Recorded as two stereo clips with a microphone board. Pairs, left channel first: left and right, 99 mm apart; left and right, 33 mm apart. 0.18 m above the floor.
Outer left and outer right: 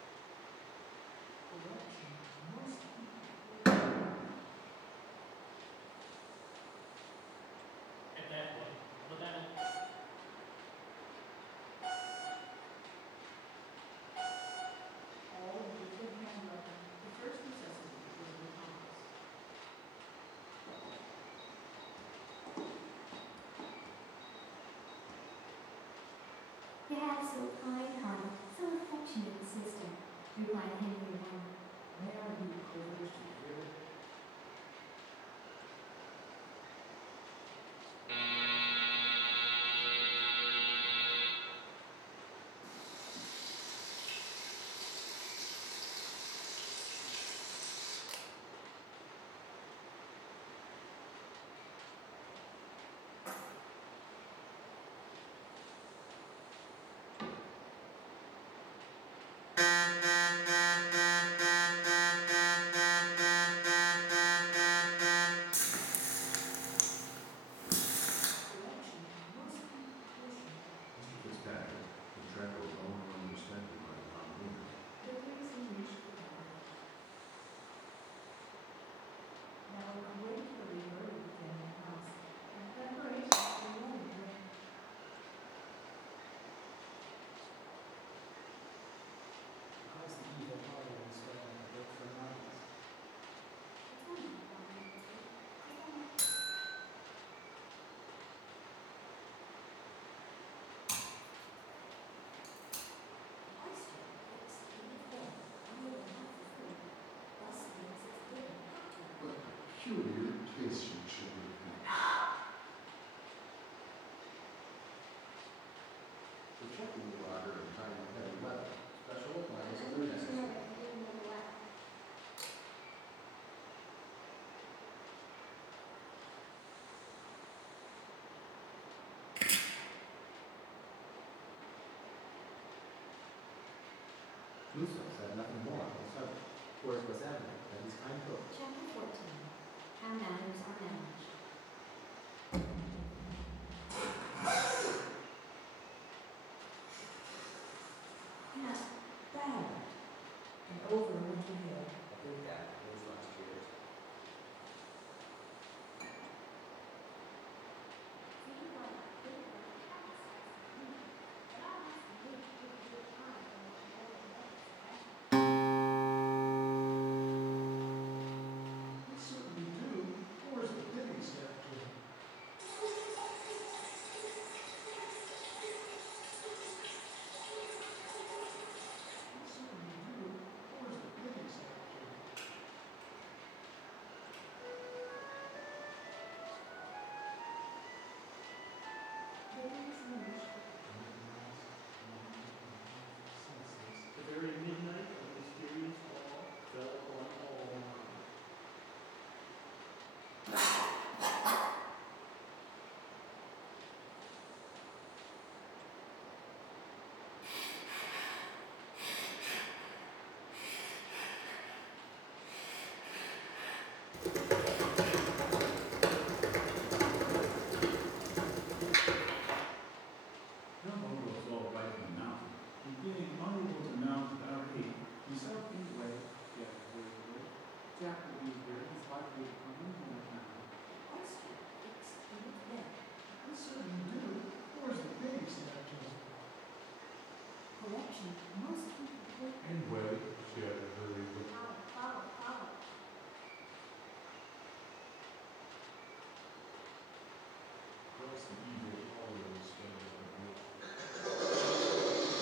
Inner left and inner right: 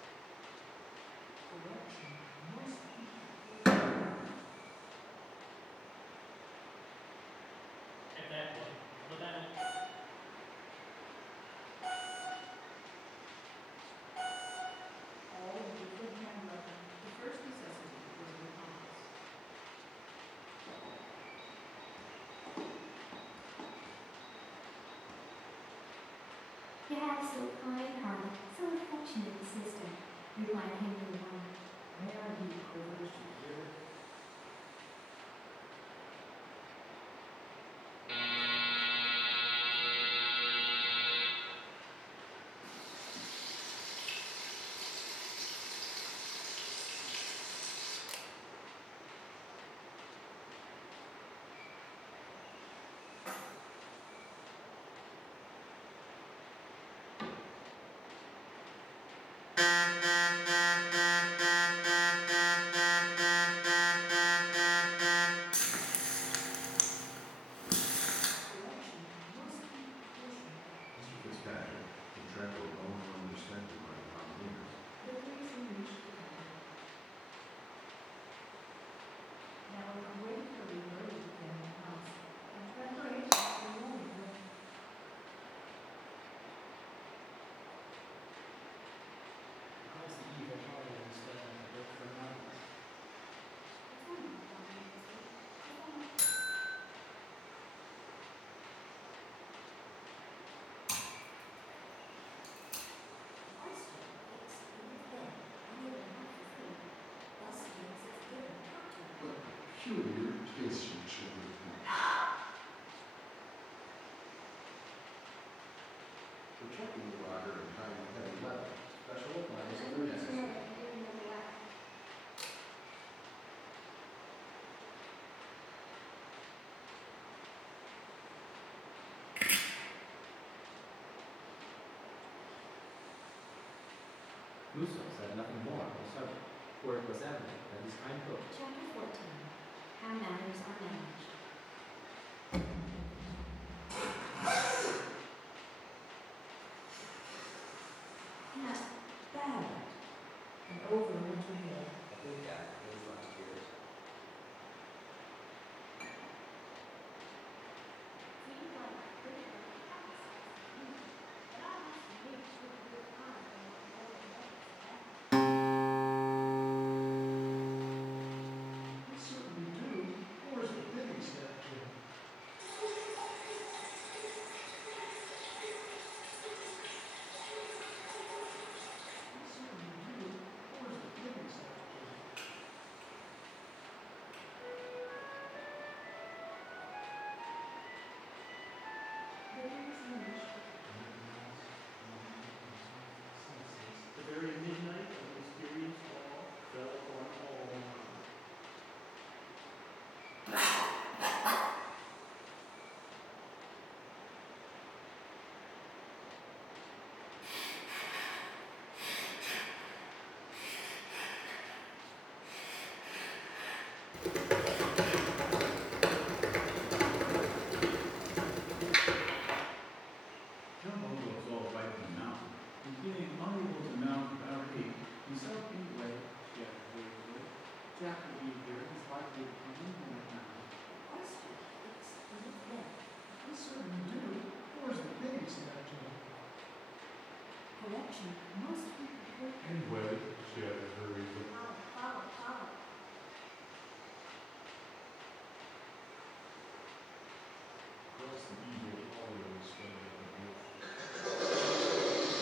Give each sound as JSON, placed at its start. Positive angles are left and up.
{"t": 1.5, "sound": "a man speaking", "side_deg": 20, "distance_m": 1.2}
{"t": 3.6, "sound": "a door slam", "side_deg": 10, "distance_m": 1.7}
{"t": 8.2, "sound": "a man speaking", "side_deg": 15, "distance_m": 1.4}
{"t": 9.6, "sound": "a doorbell", "side_deg": 20, "distance_m": 1.4}
{"t": 15.3, "sound": "a woman speaking", "side_deg": -5, "distance_m": 1.6}
{"t": 17.0, "sound": "a woman speaking", "side_deg": 10, "distance_m": 1.1}
{"t": 20.7, "sound": "keys jangling", "side_deg": 35, "distance_m": 0.8}
{"t": 26.9, "sound": "a woman speaking", "side_deg": -20, "distance_m": 1.0}
{"t": 31.9, "sound": "a man speaking", "side_deg": 30, "distance_m": 1.8}
{"t": 38.1, "sound": "a buzzer", "side_deg": -25, "distance_m": 1.0}
{"t": 42.6, "sound": "frying", "side_deg": 35, "distance_m": 1.5}
{"t": 48.1, "sound": "a camera shutter", "side_deg": -10, "distance_m": 0.6}
{"t": 53.2, "sound": "keys jangling", "side_deg": 25, "distance_m": 0.9}
{"t": 57.2, "sound": "a cupboard door", "side_deg": -5, "distance_m": 0.9}
{"t": 59.6, "sound": "an alarm", "side_deg": 20, "distance_m": 1.9}
{"t": 65.5, "sound": "frying", "side_deg": 25, "distance_m": 0.6}
{"t": 68.5, "sound": "a man speaking", "side_deg": -25, "distance_m": 1.5}
{"t": 71.0, "sound": "a man speaking", "side_deg": -5, "distance_m": 1.4}
{"t": 75.0, "sound": "a woman speaking", "side_deg": -30, "distance_m": 2.0}
{"t": 79.7, "sound": "a woman speaking", "side_deg": 45, "distance_m": 1.4}
{"t": 83.3, "sound": "breaking glass", "side_deg": -10, "distance_m": 0.5}
{"t": 89.8, "sound": "a man speaking", "side_deg": -30, "distance_m": 1.3}
{"t": 93.9, "sound": "a woman speaking", "side_deg": -30, "distance_m": 1.1}
{"t": 96.2, "sound": "a buzzer", "side_deg": 0, "distance_m": 1.1}
{"t": 100.9, "sound": "scissors", "side_deg": 5, "distance_m": 1.7}
{"t": 103.4, "sound": "a woman speaking", "side_deg": 10, "distance_m": 1.2}
{"t": 109.2, "sound": "a man speaking", "side_deg": 10, "distance_m": 1.7}
{"t": 111.8, "sound": "a scream", "side_deg": 20, "distance_m": 1.7}
{"t": 116.6, "sound": "a man speaking", "side_deg": -15, "distance_m": 1.3}
{"t": 119.7, "sound": "a woman speaking", "side_deg": 10, "distance_m": 1.1}
{"t": 122.4, "sound": "a camera shutter", "side_deg": 25, "distance_m": 0.9}
{"t": 129.4, "sound": "chopping", "side_deg": -70, "distance_m": 0.5}
{"t": 134.7, "sound": "a man speaking", "side_deg": 30, "distance_m": 2.0}
{"t": 138.5, "sound": "a woman speaking", "side_deg": 15, "distance_m": 1.1}
{"t": 142.5, "sound": "an explosion", "side_deg": 35, "distance_m": 0.5}
{"t": 143.9, "sound": "a zipper", "side_deg": 20, "distance_m": 1.3}
{"t": 148.5, "sound": "a woman speaking", "side_deg": 35, "distance_m": 1.8}
{"t": 152.1, "sound": "a man speaking", "side_deg": 30, "distance_m": 1.1}
{"t": 156.0, "sound": "a clink", "side_deg": 40, "distance_m": 0.9}
{"t": 158.4, "sound": "a woman speaking", "side_deg": 20, "distance_m": 1.1}
{"t": 165.3, "sound": "a guitar", "side_deg": 0, "distance_m": 0.6}
{"t": 169.1, "sound": "a man speaking", "side_deg": -20, "distance_m": 1.7}
{"t": 172.6, "sound": "dripping", "side_deg": -50, "distance_m": 1.6}
{"t": 179.3, "sound": "a man speaking", "side_deg": 40, "distance_m": 2.0}
{"t": 182.4, "sound": "typing on a keyboard", "side_deg": -35, "distance_m": 1.6}
{"t": 184.6, "sound": "a flute", "side_deg": -30, "distance_m": 1.0}
{"t": 189.5, "sound": "a woman speaking", "side_deg": -25, "distance_m": 1.6}
{"t": 190.8, "sound": "a man speaking", "side_deg": -25, "distance_m": 1.2}
{"t": 194.2, "sound": "a man speaking", "side_deg": -40, "distance_m": 1.9}
{"t": 200.5, "sound": "writing", "side_deg": -50, "distance_m": 0.8}
{"t": 207.4, "sound": "breathing", "side_deg": -10, "distance_m": 1.2}
{"t": 214.1, "sound": "typing on a keyboard", "side_deg": -30, "distance_m": 0.7}
{"t": 220.8, "sound": "a man speaking", "side_deg": 50, "distance_m": 1.8}
{"t": 225.7, "sound": "a man speaking", "side_deg": 25, "distance_m": 1.1}
{"t": 230.9, "sound": "a woman speaking", "side_deg": -20, "distance_m": 2.0}
{"t": 233.4, "sound": "a man speaking", "side_deg": -20, "distance_m": 1.1}
{"t": 237.8, "sound": "a man speaking", "side_deg": 15, "distance_m": 1.0}
{"t": 239.6, "sound": "a man speaking", "side_deg": -25, "distance_m": 1.1}
{"t": 241.5, "sound": "a woman speaking", "side_deg": 10, "distance_m": 1.1}
{"t": 248.1, "sound": "a man speaking", "side_deg": 35, "distance_m": 1.9}
{"t": 250.8, "sound": "a drill", "side_deg": -30, "distance_m": 1.5}